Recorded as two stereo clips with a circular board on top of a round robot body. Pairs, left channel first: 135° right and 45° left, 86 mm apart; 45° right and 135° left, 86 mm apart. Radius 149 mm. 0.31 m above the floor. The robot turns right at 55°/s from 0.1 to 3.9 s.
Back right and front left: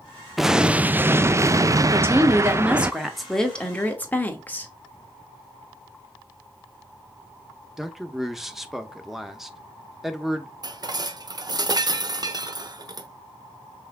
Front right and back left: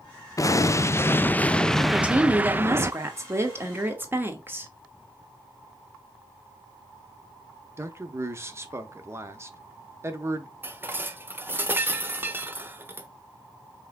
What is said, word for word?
But he knew that muskrats lived under its banks. Doctor Bruce spoke at last. Edward,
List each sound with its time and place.
0.4 s an explosion: 40° right, 0.6 m; by 2.9 s 100° left, 0.6 m
1.9 s a woman speaking: 65° left, 1.5 m; by 4.7 s 175° left, 1.5 m
7.8 s a man speaking: 130° left, 0.9 m
10.6 s dishes clattering: 75° left, 0.9 m